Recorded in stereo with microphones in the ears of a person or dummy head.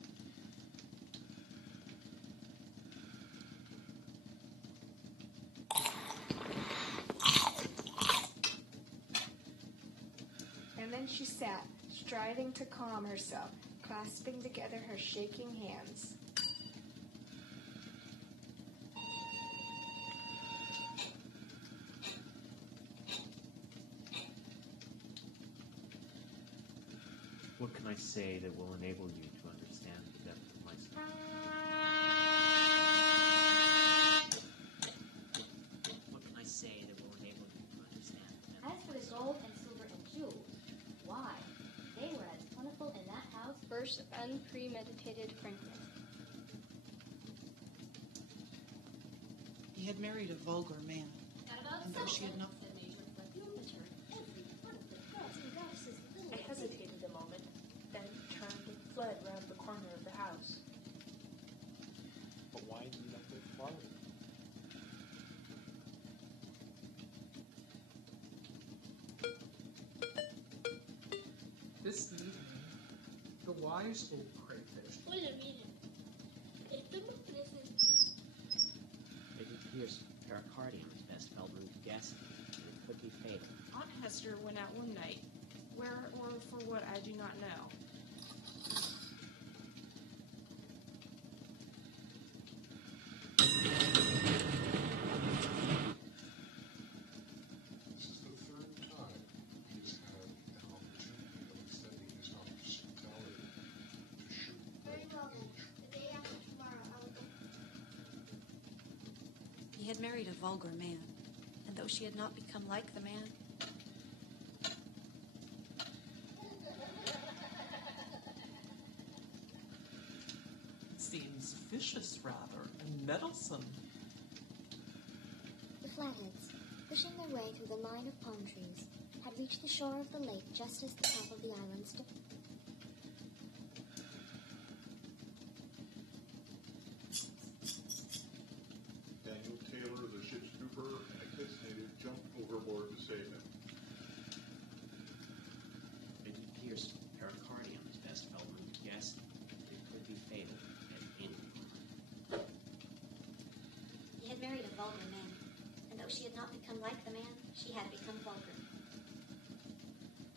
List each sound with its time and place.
5.7 s chewing: centre (ahead or behind), 1.1 m
8.4 s a clap: 40° left (ahead or behind), 8 m
10.8 s a woman speaking: 15° right (ahead or behind), 2.5 m
16.4 s cutlery clinking: 75° left (ahead or behind), 2.5 m
19.0 s a violin: 10° right (ahead or behind), 9.5 m
21.0 s ticking: 50° left (ahead or behind), 7.5 m
27.6 s a man speaking: 40° left (ahead or behind), 0.6 m
31.0 s a trumpet: 45° left (ahead or behind), 1.4 m
34.3 s hammering: 80° left, 5.5 m
36.1 s a man speaking: 85° right, 1.6 m
38.6 s a woman speaking: 15° right (ahead or behind), 2.5 m
43.7 s a woman speaking: 5° left (ahead or behind), 1.5 m
49.8 s a woman speaking: 45° right (ahead or behind), 1.5 m
51.5 s a woman speaking: 25° right (ahead or behind), 9 m
53.3 s a woman speaking: 45° left (ahead or behind), 3 m
56.3 s a woman speaking: 15° left (ahead or behind), 3 m
62.5 s a man speaking: 10° left (ahead or behind), 1.6 m
69.2 s a ringtone: 35° left (ahead or behind), 0.5 m
71.8 s a woman speaking: 80° right, 1.5 m
75.1 s a child speaking: 60° right (ahead or behind), 3 m
77.8 s a bird: 25° right (ahead or behind), 1.8 m
79.4 s a man speaking: 65° right (ahead or behind), 0.7 m
83.7 s a woman speaking: 70° left (ahead or behind), 2.0 m
88.2 s cutlery clinking: 15° right (ahead or behind), 1.1 m
93.4 s a bell: 45° right (ahead or behind), 0.7 m
97.9 s a man speaking: 10° left (ahead or behind), 9.5 m
104.8 s a woman speaking: 50° left (ahead or behind), 6.5 m
106.2 s a drawer: 75° left (ahead or behind), 7 m
109.8 s a woman speaking: 50° left (ahead or behind), 0.9 m
113.6 s a clunk: 35° left (ahead or behind), 9 m
116.3 s laughter: 15° left (ahead or behind), 10 m
120.9 s a woman speaking: 70° left (ahead or behind), 1.0 m
125.8 s a woman speaking: 15° left (ahead or behind), 1.2 m
131.0 s breaking glass: 55° right (ahead or behind), 4 m
137.1 s scissors: 5° left (ahead or behind), 7 m
139.2 s a man speaking: 25° right (ahead or behind), 4 m
146.2 s a man speaking: 60° right (ahead or behind), 2.5 m
152.3 s a whoosh: 20° right (ahead or behind), 1.4 m
154.2 s a woman speaking: 5° left (ahead or behind), 5 m